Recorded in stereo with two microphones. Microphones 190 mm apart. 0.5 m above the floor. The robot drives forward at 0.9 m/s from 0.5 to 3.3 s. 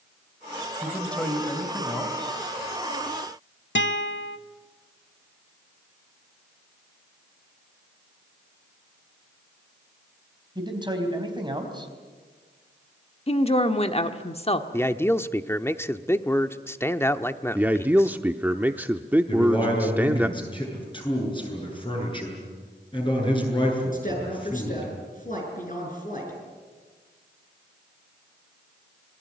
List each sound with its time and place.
0.8 s a man speaking: 5° left (ahead or behind), 2.5 m
3.8 s a guitar: 80° left, 1.0 m
10.6 s a man speaking: 25° right (ahead or behind), 4 m
13.3 s a woman speaking: 35° left (ahead or behind), 1.3 m
14.7 s a man speaking: 15° left (ahead or behind), 0.8 m
17.6 s a man speaking: 10° right (ahead or behind), 0.7 m
19.3 s a man speaking: 25° left (ahead or behind), 9 m
23.9 s a woman speaking: 45° left (ahead or behind), 6.5 m